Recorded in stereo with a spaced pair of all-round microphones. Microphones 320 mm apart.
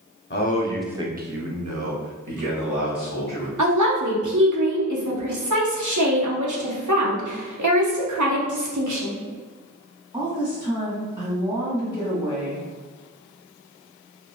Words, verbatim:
Oh, you think you know, began the loud soldier. A lovely pea green is the precise shade on which to found aristocratic distinction. All this time, I longed to get away,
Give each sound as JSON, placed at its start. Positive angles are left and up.
{"t": 0.3, "sound": "a man speaking", "side_deg": 35, "distance_m": 0.6}
{"t": 3.6, "sound": "a woman speaking", "side_deg": -70, "distance_m": 0.7}
{"t": 10.1, "sound": "a woman speaking", "side_deg": -15, "distance_m": 1.7}